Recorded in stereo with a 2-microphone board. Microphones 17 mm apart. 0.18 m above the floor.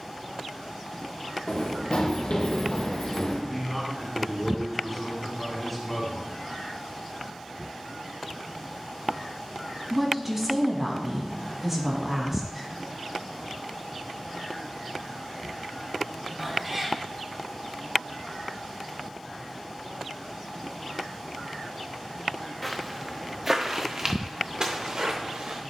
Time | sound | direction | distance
1.5 | running footsteps | 85° left | 2 m
3.5 | a man speaking | 10° left (ahead or behind) | 1.9 m
9.9 | a woman speaking | 15° right (ahead or behind) | 1.1 m
16.4 | a cat meowing | 15° right (ahead or behind) | 1.5 m
22.6 | footsteps | centre (ahead or behind) | 1.0 m